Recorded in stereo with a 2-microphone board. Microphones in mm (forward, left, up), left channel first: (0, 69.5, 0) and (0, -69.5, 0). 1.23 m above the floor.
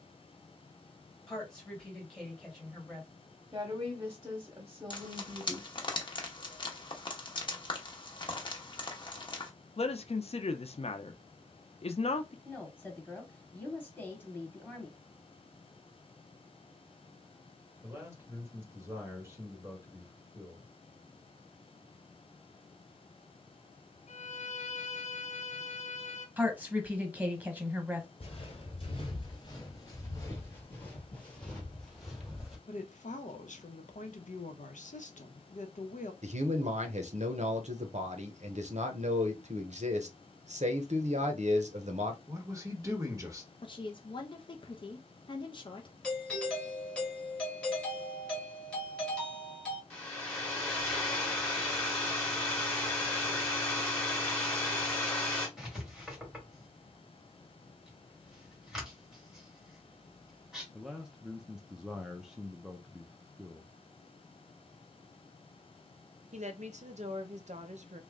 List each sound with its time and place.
1.3 s a woman speaking: 5° left (ahead or behind), 1.9 m
3.5 s a woman speaking: 20° right (ahead or behind), 0.9 m
4.9 s frying: 35° left (ahead or behind), 0.9 m
9.8 s a man speaking: 45° left (ahead or behind), 0.5 m
12.4 s a woman speaking: 10° left (ahead or behind), 0.9 m
17.8 s a man speaking: 20° right (ahead or behind), 1.7 m
24.1 s a violin: 55° left (ahead or behind), 0.5 m
26.4 s a woman speaking: 10° right (ahead or behind), 1.1 m
28.2 s footsteps: 40° left (ahead or behind), 1.6 m; by 32.6 s centre (ahead or behind), 2 m
32.7 s a woman speaking: 65° left (ahead or behind), 0.8 m
36.2 s a man speaking: 55° right (ahead or behind), 0.8 m
42.3 s a man speaking: 25° right (ahead or behind), 1.4 m
43.6 s a woman speaking: 35° left (ahead or behind), 0.5 m
46.0 s a doorbell: 10° left (ahead or behind), 1.7 m
49.9 s a hair dryer: 10° left (ahead or behind), 2.0 m
55.6 s writing: 5° right (ahead or behind), 1.9 m
60.7 s a man speaking: 5° right (ahead or behind), 0.5 m
66.3 s a woman speaking: 55° right (ahead or behind), 0.6 m